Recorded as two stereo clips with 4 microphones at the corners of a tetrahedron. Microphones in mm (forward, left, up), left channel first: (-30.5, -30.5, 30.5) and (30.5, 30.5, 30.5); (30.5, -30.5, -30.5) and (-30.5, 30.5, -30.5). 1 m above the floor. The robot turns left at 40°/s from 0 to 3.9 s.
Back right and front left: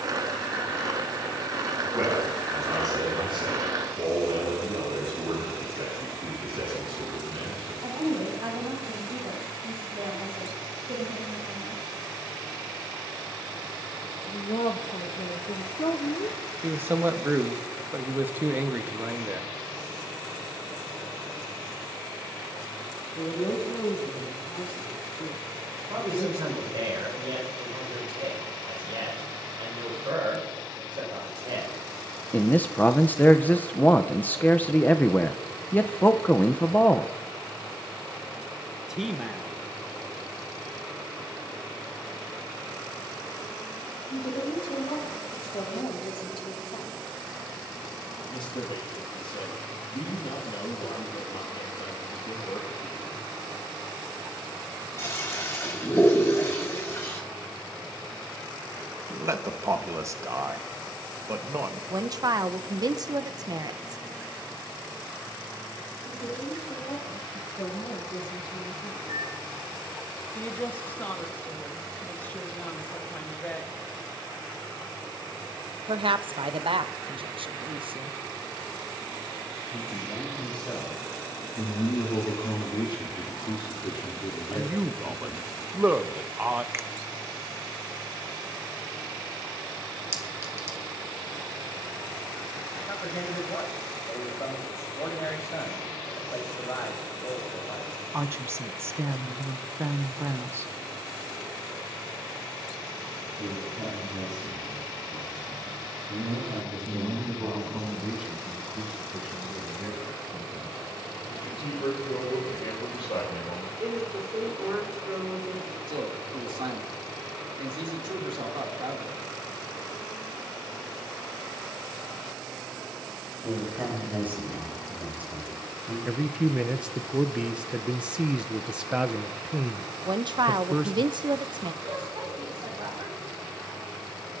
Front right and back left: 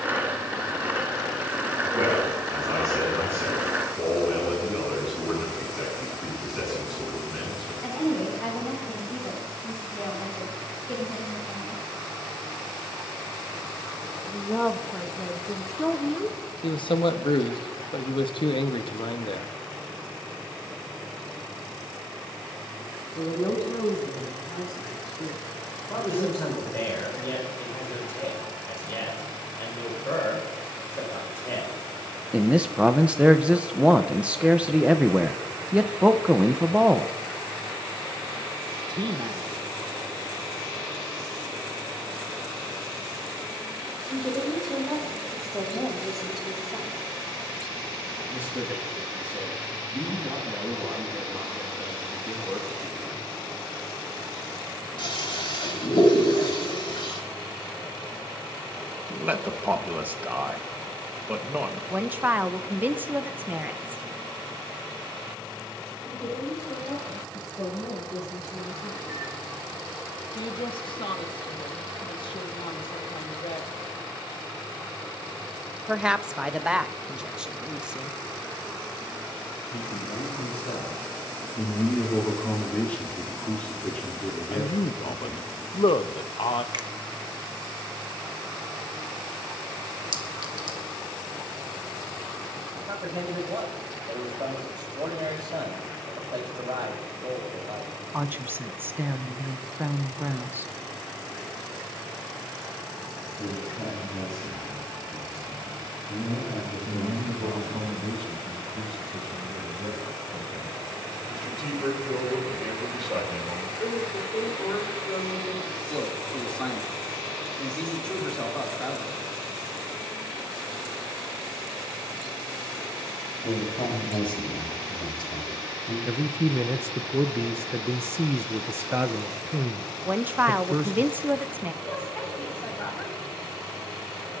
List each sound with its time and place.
1.9 s a man speaking: 125° left, 8 m; by 7.7 s 50° left, 8 m
7.8 s a woman speaking: 35° left, 7.5 m
14.3 s a woman speaking: 130° right, 0.8 m
16.6 s a man speaking: 20° right, 0.9 m
23.1 s a woman speaking: 95° right, 6.5 m
25.8 s a man speaking: 20° left, 4.5 m
32.3 s a man speaking: 175° right, 0.5 m
38.9 s a man speaking: 130° left, 0.7 m
44.1 s a woman speaking: 135° right, 6 m
48.3 s a man speaking: 155° right, 7 m
55.0 s a toilet flushing: 75° right, 4.5 m
59.1 s a man speaking: 75° left, 0.9 m
61.9 s a woman speaking: 70° left, 0.7 m
66.0 s a woman speaking: 100° right, 6.5 m
69.0 s a microwave: 75° left, 8 m
70.3 s a woman speaking: 65° right, 1.6 m
75.9 s a woman speaking: 55° left, 0.6 m
79.7 s a man speaking: 60° right, 5.5 m
81.6 s a man speaking: 115° right, 2.5 m
84.5 s a man speaking: 25° right, 0.6 m
86.7 s a finger snap: 105° left, 0.7 m
90.1 s a clink: 105° left, 1.7 m
92.8 s a man speaking: 170° left, 5 m
98.1 s a woman speaking: 85° left, 0.6 m
103.4 s a man speaking: 30° left, 9 m
106.8 s a man speaking: 120° left, 3.5 m
111.3 s a man speaking: 135° right, 4.5 m
113.8 s a woman speaking: 5° right, 3.5 m
115.9 s a man speaking: 30° left, 2 m
123.4 s a man speaking: 25° right, 4.5 m
126.0 s a man speaking: 110° left, 0.5 m
130.1 s a woman speaking: 70° left, 0.5 m
131.8 s a woman speaking: 20° left, 4.5 m